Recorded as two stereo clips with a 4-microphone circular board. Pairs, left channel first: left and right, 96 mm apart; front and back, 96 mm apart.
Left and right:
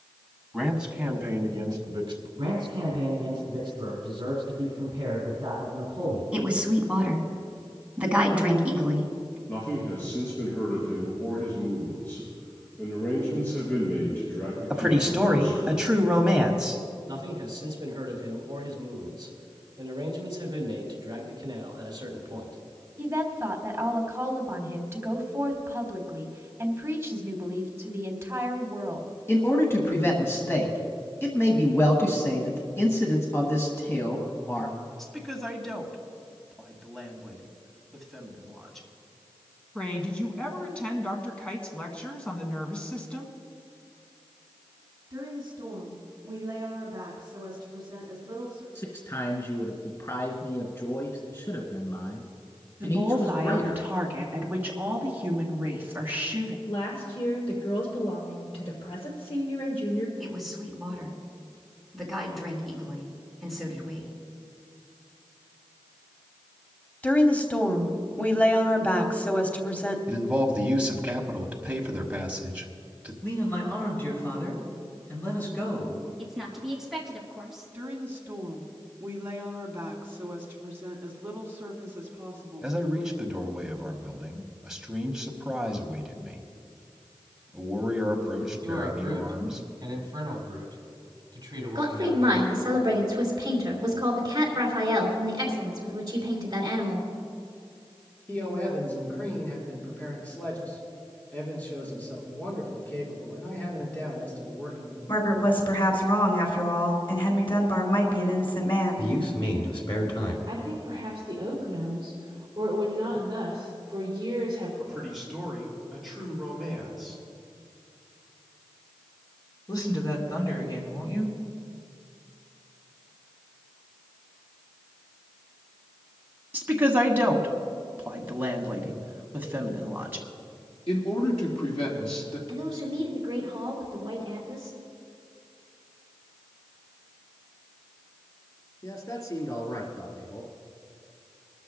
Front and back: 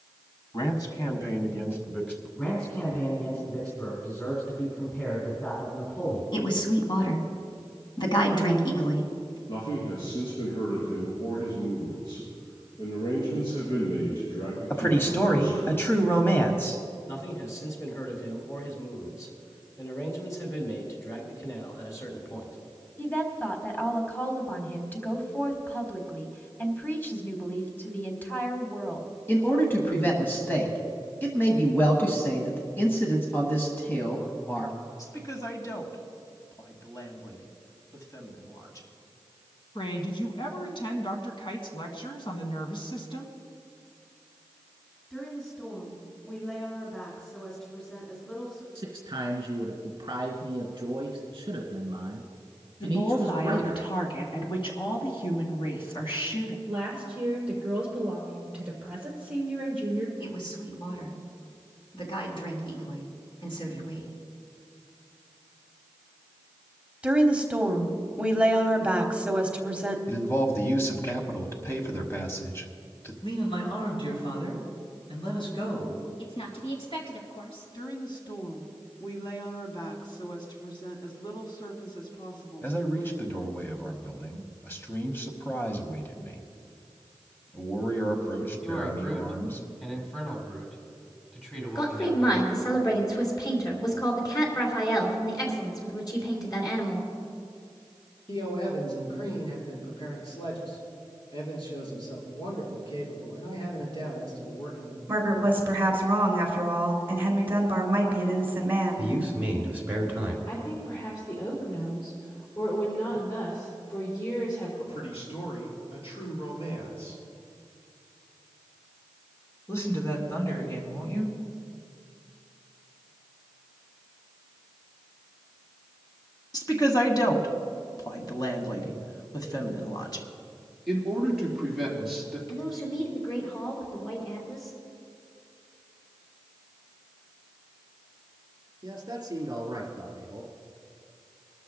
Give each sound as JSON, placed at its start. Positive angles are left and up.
{"t": 0.5, "sound": "a man speaking", "azimuth_deg": 0, "distance_m": 1.6}
{"t": 2.4, "sound": "a man speaking", "azimuth_deg": -60, "distance_m": 3.0}
{"t": 6.3, "sound": "a woman speaking", "azimuth_deg": -15, "distance_m": 1.7}
{"t": 9.5, "sound": "a man speaking", "azimuth_deg": 25, "distance_m": 3.5}
{"t": 14.7, "sound": "a man speaking", "azimuth_deg": -20, "distance_m": 1.0}
{"t": 17.1, "sound": "a man speaking", "azimuth_deg": -50, "distance_m": 3.0}
{"t": 23.0, "sound": "a woman speaking", "azimuth_deg": -50, "distance_m": 1.5}
{"t": 29.3, "sound": "a man speaking", "azimuth_deg": 50, "distance_m": 1.4}
{"t": 35.0, "sound": "a woman speaking", "azimuth_deg": 5, "distance_m": 1.8}
{"t": 39.8, "sound": "a woman speaking", "azimuth_deg": 15, "distance_m": 1.7}
{"t": 45.1, "sound": "a woman speaking", "azimuth_deg": -75, "distance_m": 2.5}
{"t": 48.8, "sound": "a man speaking", "azimuth_deg": 140, "distance_m": 2.0}
{"t": 52.8, "sound": "a woman speaking", "azimuth_deg": -20, "distance_m": 2.5}
{"t": 56.7, "sound": "a woman speaking", "azimuth_deg": 105, "distance_m": 5.5}
{"t": 60.2, "sound": "a woman speaking", "azimuth_deg": 0, "distance_m": 3.0}
{"t": 67.0, "sound": "a woman speaking", "azimuth_deg": 130, "distance_m": 1.0}
{"t": 70.1, "sound": "a man speaking", "azimuth_deg": -30, "distance_m": 1.3}
{"t": 73.2, "sound": "a man speaking", "azimuth_deg": 25, "distance_m": 4.5}
{"t": 76.2, "sound": "a woman speaking", "azimuth_deg": 0, "distance_m": 3.0}
{"t": 77.7, "sound": "a woman speaking", "azimuth_deg": -25, "distance_m": 2.0}
{"t": 82.6, "sound": "a man speaking", "azimuth_deg": -15, "distance_m": 1.2}
{"t": 88.6, "sound": "a man speaking", "azimuth_deg": -65, "distance_m": 2.5}
{"t": 91.8, "sound": "a woman speaking", "azimuth_deg": -45, "distance_m": 3.5}
{"t": 98.3, "sound": "a man speaking", "azimuth_deg": 15, "distance_m": 4.0}
{"t": 105.1, "sound": "a woman speaking", "azimuth_deg": 115, "distance_m": 4.0}
{"t": 109.0, "sound": "a man speaking", "azimuth_deg": 110, "distance_m": 3.0}
{"t": 110.5, "sound": "a woman speaking", "azimuth_deg": -35, "distance_m": 4.5}
{"t": 114.8, "sound": "a man speaking", "azimuth_deg": 0, "distance_m": 4.5}
{"t": 119.7, "sound": "a woman speaking", "azimuth_deg": 55, "distance_m": 2.5}
{"t": 126.5, "sound": "a woman speaking", "azimuth_deg": -25, "distance_m": 1.5}
{"t": 130.9, "sound": "a man speaking", "azimuth_deg": 90, "distance_m": 3.5}
{"t": 132.5, "sound": "a man speaking", "azimuth_deg": -45, "distance_m": 4.0}
{"t": 138.8, "sound": "a man speaking", "azimuth_deg": 135, "distance_m": 3.0}